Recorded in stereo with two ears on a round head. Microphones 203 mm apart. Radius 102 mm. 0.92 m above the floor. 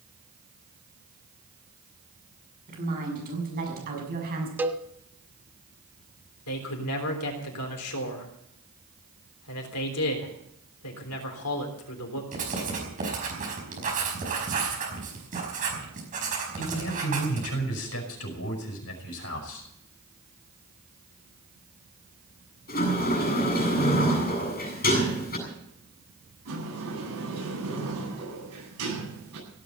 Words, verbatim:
Mind, don't let it out of your hands. They could never get the gun ashore. And if they did, they could never haul it through the woods. In the afternoon, he turned his steps towards his nephew's house.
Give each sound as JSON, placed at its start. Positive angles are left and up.
{"t": 2.7, "sound": "a woman speaking", "side_deg": -40, "distance_m": 7.0}
{"t": 4.6, "sound": "a cowbell", "side_deg": -10, "distance_m": 0.9}
{"t": 6.5, "sound": "a man speaking", "side_deg": 75, "distance_m": 3.5}
{"t": 12.3, "sound": "writing", "side_deg": -35, "distance_m": 5.0}
{"t": 16.6, "sound": "a man speaking", "side_deg": 65, "distance_m": 5.5}
{"t": 22.7, "sound": "a sliding door", "side_deg": 45, "distance_m": 7.5}
{"t": 26.4, "sound": "a sliding door", "side_deg": -80, "distance_m": 9.0}